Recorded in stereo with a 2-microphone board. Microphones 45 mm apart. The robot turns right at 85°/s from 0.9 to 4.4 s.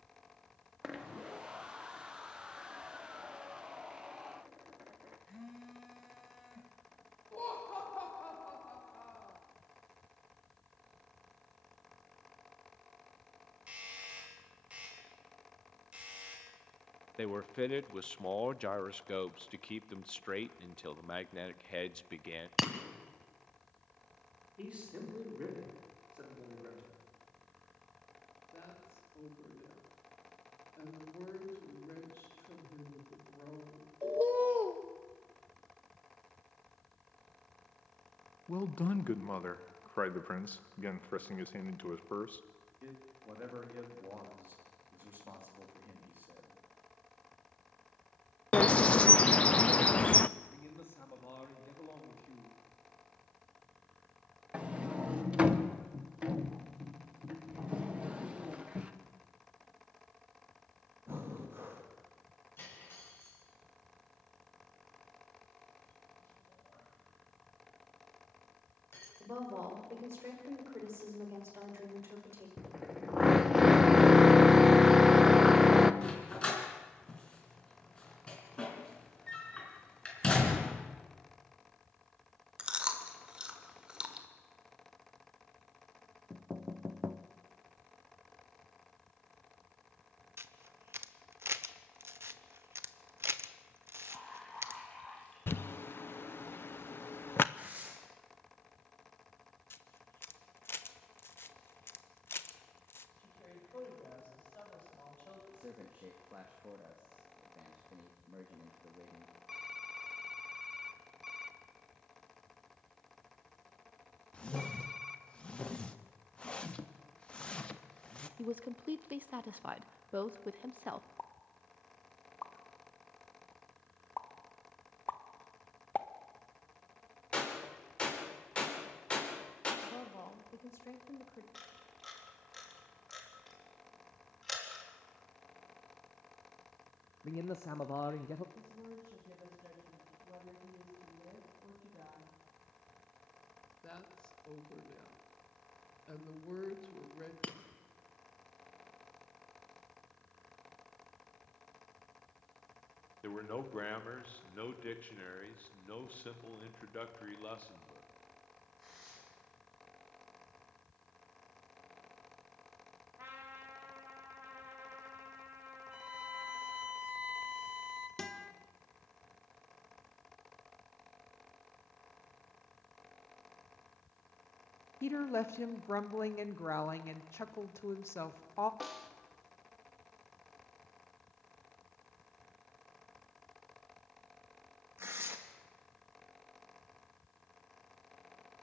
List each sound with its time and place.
0.8 s a dropped coin: 10° right (ahead or behind), 1.1 m; by 5.2 s 40° right (ahead or behind), 1.1 m
5.3 s a phone buzzing: centre (ahead or behind), 2.0 m
7.3 s laughter: 40° left (ahead or behind), 1.9 m
13.7 s a doorbell: 25° right (ahead or behind), 4.5 m
17.2 s a man speaking: 20° left (ahead or behind), 0.5 m
22.6 s breaking glass: 5° right (ahead or behind), 1.5 m
24.6 s a man speaking: 25° right (ahead or behind), 4.5 m
28.5 s a woman speaking: 70° left (ahead or behind), 3.5 m
34.0 s a bird: 45° right (ahead or behind), 1.6 m
38.5 s a man speaking: 40° left (ahead or behind), 0.9 m
42.8 s a man speaking: 50° right (ahead or behind), 3 m
48.5 s a bird: 30° left (ahead or behind), 0.5 m
50.5 s a man speaking: 60° left (ahead or behind), 3 m
54.5 s a sliding door: 25° right (ahead or behind), 1.1 m
61.1 s breathing: 60° right (ahead or behind), 2.5 m
62.6 s cutlery clinking: 60° left (ahead or behind), 6 m
69.2 s a woman speaking: 70° right (ahead or behind), 4.5 m
72.6 s a drill: 10° right (ahead or behind), 0.9 m
76.0 s a dog barking: 25° left (ahead or behind), 4 m
82.6 s chewing: 20° right (ahead or behind), 1.9 m
86.3 s knocking: 50° right (ahead or behind), 0.6 m
90.4 s a camera shutter: 70° right (ahead or behind), 0.8 m
94.1 s dripping: 25° left (ahead or behind), 9 m
95.5 s crumpling: 60° left (ahead or behind), 0.6 m
97.5 s tearing paper: 35° right (ahead or behind), 4.5 m
99.7 s a camera shutter: 65° left (ahead or behind), 0.8 m
103.2 s a woman speaking: 45° left (ahead or behind), 7.5 m
105.5 s a man speaking: 35° right (ahead or behind), 1.9 m
109.5 s typing on a keyboard: 10° right (ahead or behind), 1.1 m
114.3 s a whoosh: 25° left (ahead or behind), 1.0 m
118.4 s a woman speaking: 40° right (ahead or behind), 0.7 m
121.2 s a pop: 45° left (ahead or behind), 0.9 m
127.3 s a gunshot: 25° left (ahead or behind), 4 m
129.8 s a woman speaking: 80° left, 2 m
131.6 s a camera shutter: 5° left (ahead or behind), 3.5 m
137.2 s a man speaking: 85° left, 0.6 m
138.6 s a woman speaking: 85° right, 3.5 m
143.8 s a woman speaking: 20° left (ahead or behind), 1.8 m
147.4 s breaking glass: 30° left (ahead or behind), 1.2 m
153.2 s a man speaking: 40° left (ahead or behind), 1.5 m
158.8 s tearing paper: 5° left (ahead or behind), 8.5 m
163.2 s a trumpet: 60° right (ahead or behind), 3.5 m
165.9 s a violin: 20° right (ahead or behind), 1.9 m
168.2 s a guitar: 10° left (ahead or behind), 1.2 m
175.0 s a woman speaking: 80° left, 0.9 m
178.8 s a snare drum: centre (ahead or behind), 1.6 m
185.0 s tearing paper: 70° right (ahead or behind), 1.6 m